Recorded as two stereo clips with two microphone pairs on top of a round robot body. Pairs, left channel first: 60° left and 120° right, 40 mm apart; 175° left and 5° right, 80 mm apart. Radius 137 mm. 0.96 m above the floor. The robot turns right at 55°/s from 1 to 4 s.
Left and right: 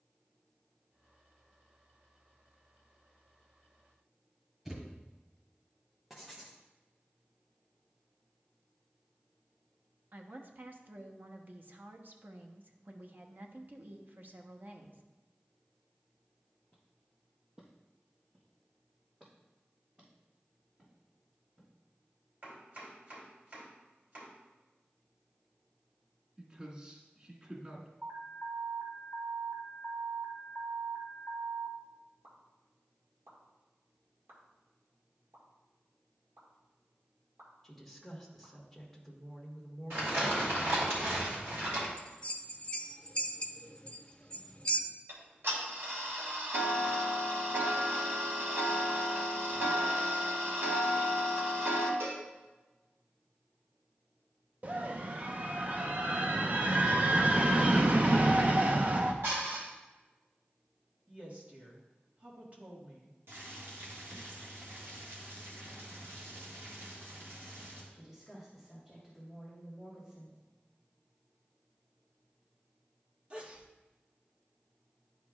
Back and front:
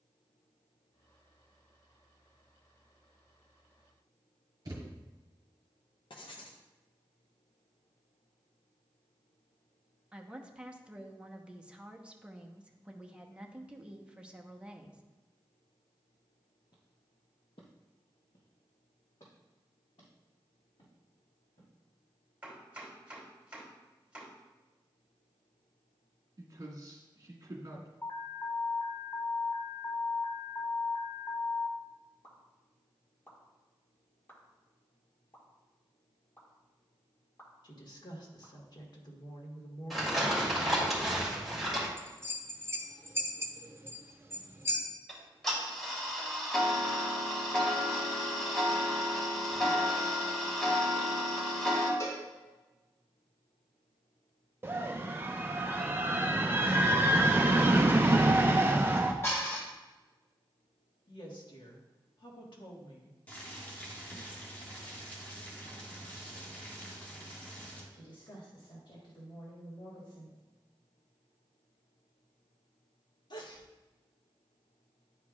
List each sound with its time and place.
4.7 s a thud: 40° right, 1.3 m
6.1 s writing: 160° left, 0.7 m
10.1 s a woman speaking: 80° right, 1.0 m
16.7 s footsteps: 125° left, 1.0 m; by 21.7 s 165° right, 5 m
22.4 s chopping: 75° right, 3 m
26.4 s a man speaking: 45° right, 1.7 m
28.0 s an alarm: 145° right, 1.5 m
32.2 s a pop: 120° right, 1.9 m
37.6 s a woman speaking: 150° left, 1.4 m
39.9 s crumpling: 90° right, 2.5 m
42.0 s a bell: 45° left, 0.9 m
45.1 s ticking: 100° right, 2 m
52.0 s a cowbell: 130° right, 2 m
54.6 s a scream: 65° right, 0.5 m
59.2 s dishes clattering: 125° right, 2.5 m
61.1 s a woman speaking: 170° right, 1.7 m
63.3 s boiling: 110° right, 1.8 m
67.9 s a woman speaking: 160° left, 1.8 m
73.3 s a sneeze: straight behind, 1.3 m